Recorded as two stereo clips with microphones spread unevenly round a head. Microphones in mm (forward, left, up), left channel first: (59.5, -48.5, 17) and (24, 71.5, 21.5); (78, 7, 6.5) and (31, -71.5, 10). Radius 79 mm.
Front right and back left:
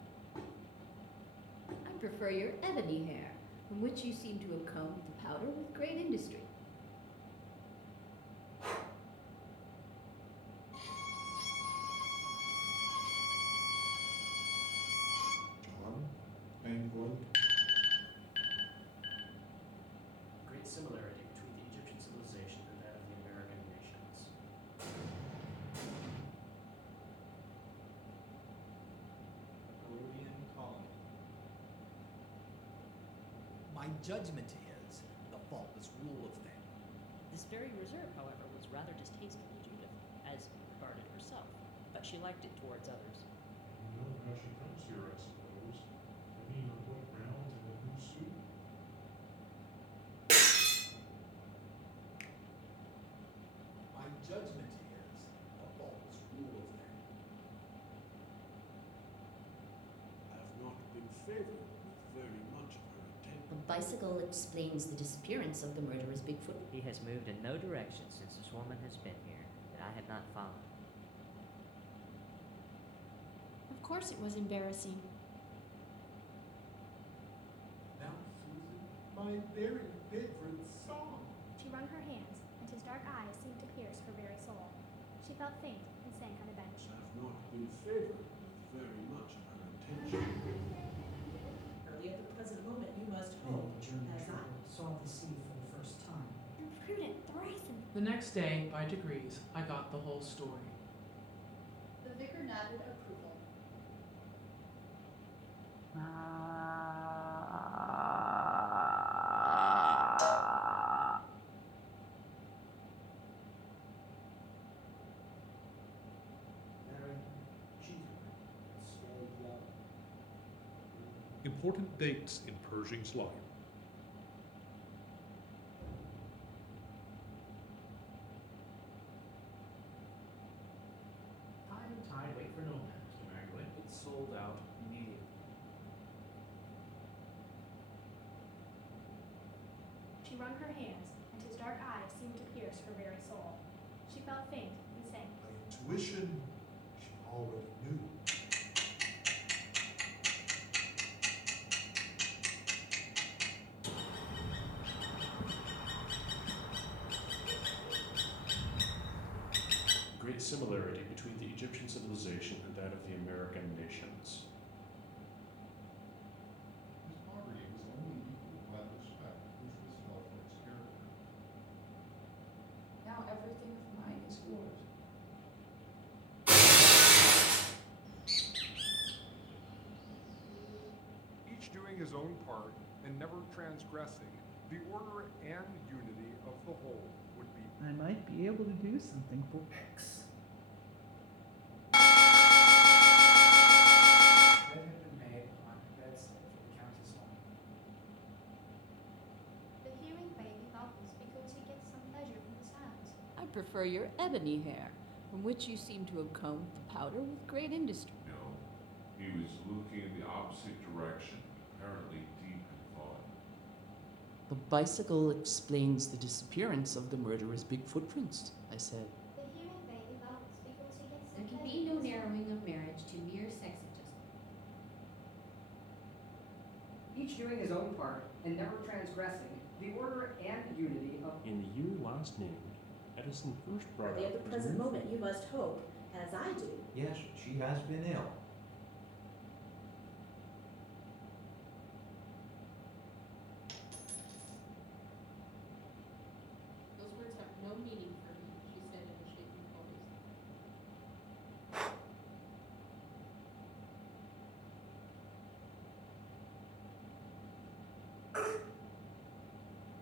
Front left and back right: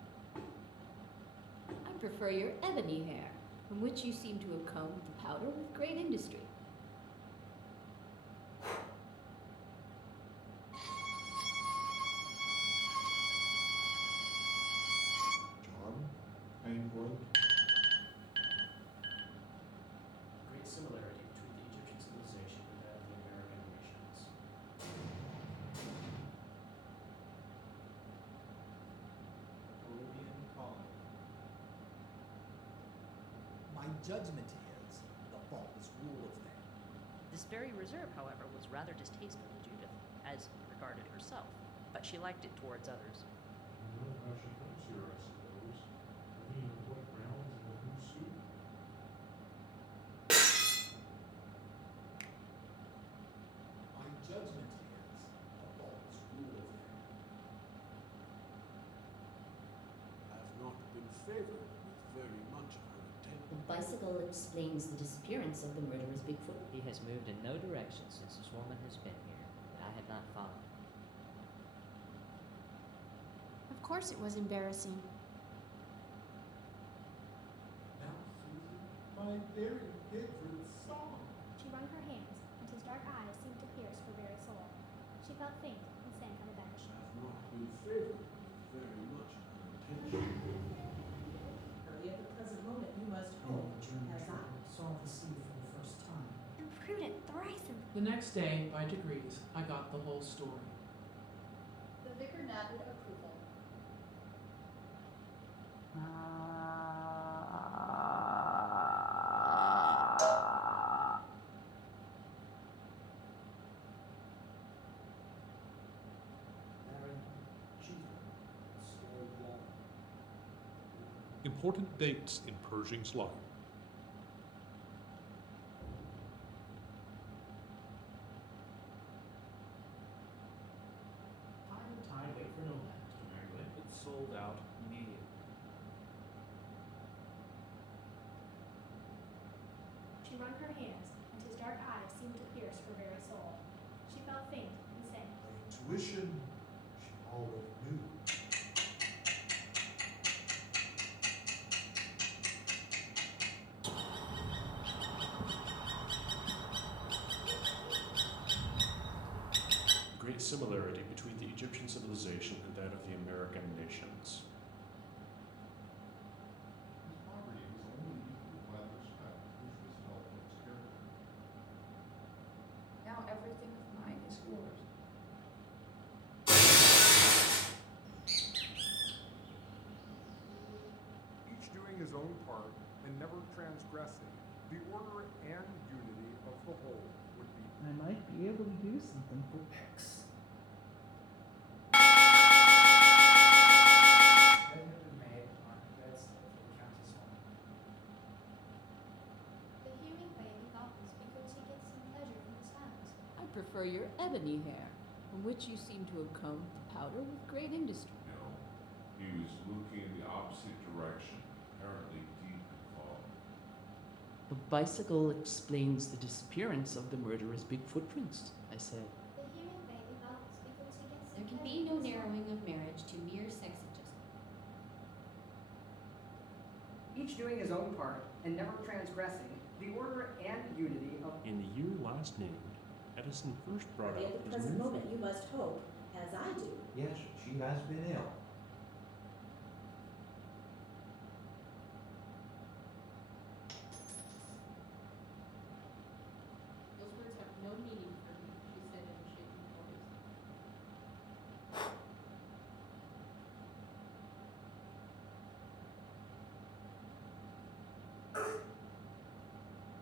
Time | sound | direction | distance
0.3 | dishes clattering | 10° right | 5.5 m
1.9 | a woman speaking | 110° right | 1.0 m
8.6 | breathing | 10° left | 5.5 m
10.7 | a violin | 40° right | 1.1 m
15.6 | a man speaking | 145° left | 1.6 m
17.3 | an alarm | 100° right | 0.8 m
20.4 | a man speaking | 40° left | 3.5 m
24.8 | an explosion | 35° left | 4 m
29.7 | a man speaking | 165° left | 1.4 m
33.7 | a man speaking | 160° right | 0.8 m
37.3 | a woman speaking | 40° right | 0.8 m
43.6 | a man speaking | 120° left | 3 m
50.3 | breaking glass | 155° left | 2.0 m
52.2 | a finger snap | 85° right | 0.6 m
53.9 | a man speaking | 160° right | 4.5 m
60.3 | a man speaking | 90° right | 1.1 m
63.5 | a woman speaking | 95° left | 1.2 m
66.7 | a man speaking | 175° right | 0.5 m
73.7 | a woman speaking | 85° right | 0.6 m
77.9 | a man speaking | 35° left | 4 m
81.6 | a woman speaking | straight behind | 0.7 m
86.9 | a man speaking | 75° left | 1.5 m
89.9 | a child speaking | 165° right | 1.7 m
91.8 | a woman speaking | 165° left | 2.5 m
93.4 | a man speaking | 165° right | 4.5 m
96.6 | a woman speaking | 40° right | 1.5 m
97.9 | a woman speaking | 160° right | 1.3 m
102.0 | a woman speaking | 165° left | 4.5 m
105.9 | frying | 10° left | 0.6 m
110.2 | a cowbell | 70° right | 1.6 m
116.8 | a man speaking | 140° right | 3.5 m
121.4 | a man speaking | 100° right | 0.5 m
125.8 | an explosion | 85° left | 3 m
131.7 | a man speaking | 145° right | 4 m
133.8 | a man speaking | 10° right | 2 m
140.2 | a woman speaking | 160° right | 1.8 m
145.4 | a man speaking | 10° left | 5.5 m
148.3 | ticking | 20° left | 2.5 m
153.8 | a bird | 85° right | 1.0 m
160.1 | a man speaking | 120° right | 1.3 m
167.1 | a man speaking | 160° left | 5.5 m
173.0 | a woman speaking | 10° right | 4.5 m
176.5 | breaking glass | 30° left | 4 m
178.1 | a bird | 160° right | 0.9 m
181.4 | a man speaking | 10° left | 0.8 m
187.8 | a woman speaking | 105° left | 0.5 m
189.7 | whispering | 35° left | 5.5 m
191.9 | an alarm | 15° right | 1.0 m
194.7 | a man speaking | 25° left | 5.5 m
199.8 | a woman speaking | 170° right | 1.1 m
203.4 | a woman speaking | 65° left | 0.5 m
208.2 | a man speaking | 175° right | 1.8 m
214.5 | a woman speaking | 120° left | 0.5 m
219.4 | a woman speaking | 135° right | 3.5 m
221.3 | a woman speaking | 110° right | 1.6 m
227.1 | a man speaking | 25° right | 1.7 m
231.4 | a man speaking | 130° right | 0.6 m
234.0 | a woman speaking | 160° right | 4 m
236.9 | a man speaking | 115° left | 1.0 m
243.7 | a dropped coin | 165° left | 1.4 m
247.0 | a woman speaking | 50° left | 3.5 m
251.7 | breathing | 25° left | 0.5 m
258.3 | a baby crying | 25° left | 3.5 m